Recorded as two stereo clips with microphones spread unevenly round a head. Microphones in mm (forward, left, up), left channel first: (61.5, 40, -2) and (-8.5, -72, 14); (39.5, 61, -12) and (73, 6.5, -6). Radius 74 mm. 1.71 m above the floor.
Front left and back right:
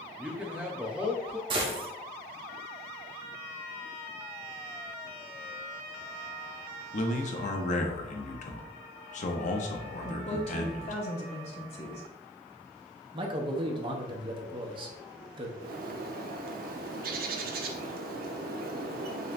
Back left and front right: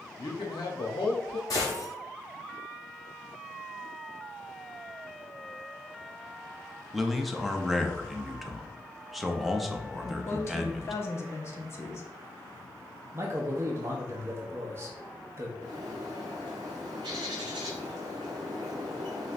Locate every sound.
0.2 s a man speaking: 155° left, 0.6 m
1.5 s a gunshot: straight behind, 0.5 m
6.9 s a man speaking: 30° left, 0.7 m
9.9 s a woman speaking: 95° left, 0.8 m
13.1 s a man speaking: 95° right, 0.8 m
15.6 s a bird: 105° right, 0.5 m